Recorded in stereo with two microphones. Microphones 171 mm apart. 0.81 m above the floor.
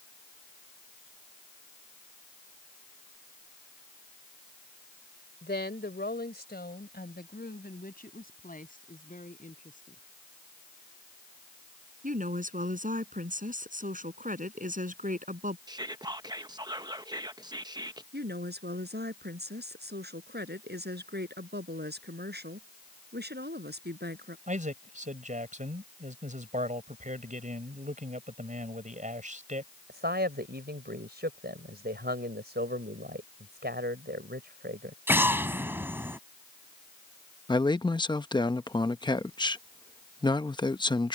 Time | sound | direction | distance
5.4 | a woman speaking | 80° left | ?
12.0 | a woman speaking | 50° right (ahead or behind) | ?
15.7 | whispering | 25° right (ahead or behind) | ?
18.1 | a woman speaking | 75° right (ahead or behind) | ?
24.5 | a man speaking | 50° right (ahead or behind) | ?
29.9 | a man speaking | 80° right | ?
35.1 | an explosion | 15° right (ahead or behind) | ?
37.5 | a man speaking | 25° left (ahead or behind) | ?